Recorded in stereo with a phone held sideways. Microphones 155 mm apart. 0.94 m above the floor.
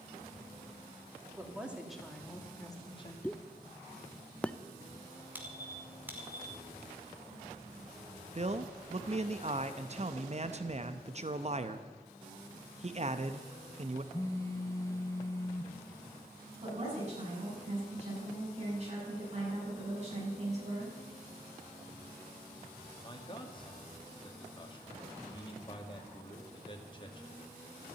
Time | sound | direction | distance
1.4 | a woman speaking | 15° right (ahead or behind) | 2.5 m
3.2 | a pop | 10° left (ahead or behind) | 0.5 m
5.3 | a squeak | 10° right (ahead or behind) | 2 m
8.3 | a man speaking | 45° right (ahead or behind) | 0.7 m
14.1 | a phone buzzing | 20° left (ahead or behind) | 1.0 m
16.6 | a woman speaking | 45° right (ahead or behind) | 6.5 m
23.0 | a man speaking | 30° left (ahead or behind) | 1.8 m